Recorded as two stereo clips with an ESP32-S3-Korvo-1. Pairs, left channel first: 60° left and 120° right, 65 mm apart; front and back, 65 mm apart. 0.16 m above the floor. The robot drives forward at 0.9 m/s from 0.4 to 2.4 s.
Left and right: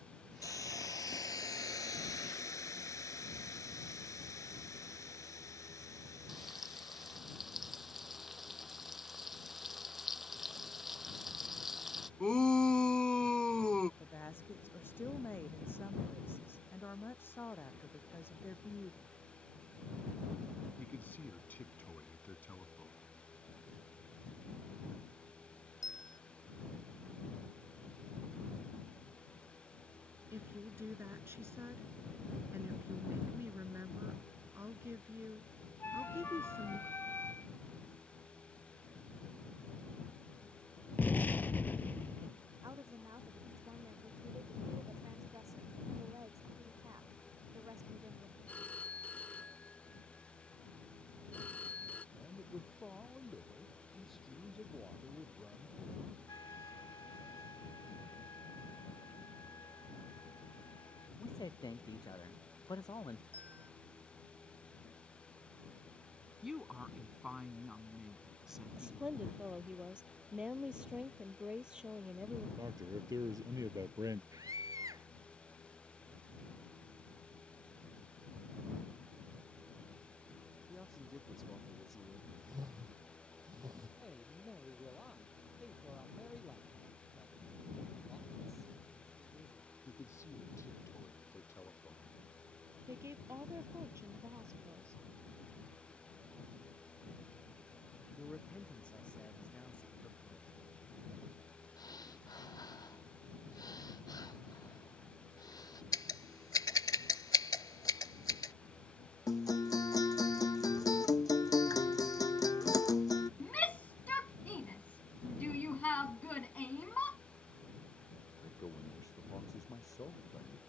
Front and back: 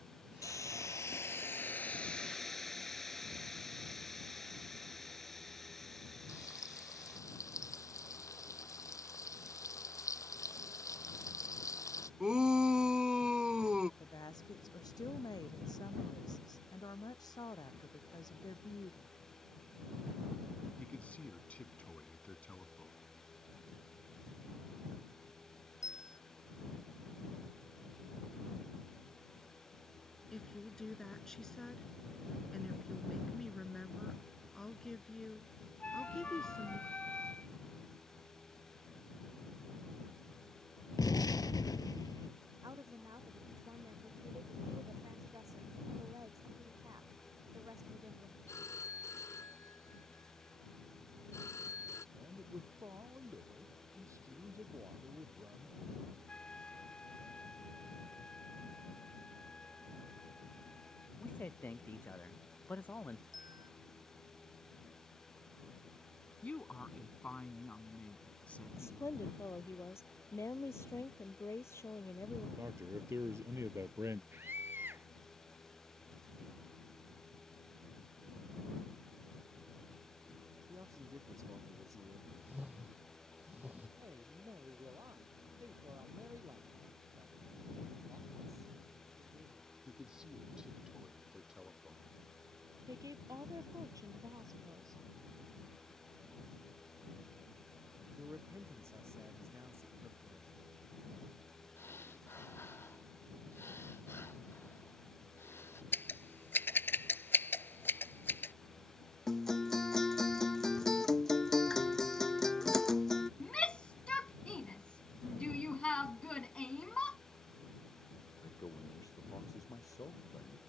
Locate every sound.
0.4 s a hiss: 30° left; by 7.2 s 85° left
6.3 s frying: 35° right
12.2 s a shout: 120° left
14.0 s a woman speaking: 5° left
20.8 s a man speaking: 45° left
25.8 s a bell: 35° left
30.3 s a woman speaking: 80° right
35.8 s a flute: 50° left
41.0 s an explosion: straight ahead
42.6 s a woman speaking: 150° right
48.5 s a phone ringing: straight ahead
52.1 s a man speaking: 150° left
56.3 s a flute: 70° left
61.2 s a man speaking: 60° left
63.3 s a bell: 170° right
66.4 s a woman speaking: 45° right
68.8 s a woman speaking: 45° right
72.6 s a man speaking: 140° right
74.3 s a scream: 125° right
80.7 s a man speaking: 150° left
82.4 s a whoosh: 115° right
84.0 s a man speaking: 150° left
89.8 s a man speaking: 100° left
92.9 s a woman speaking: 160° right
98.2 s a man speaking: 135° left
101.8 s breathing: 50° left
105.9 s scissors: 55° left
109.3 s a guitar: 85° left
113.4 s a shout: 50° left
118.4 s a man speaking: 30° left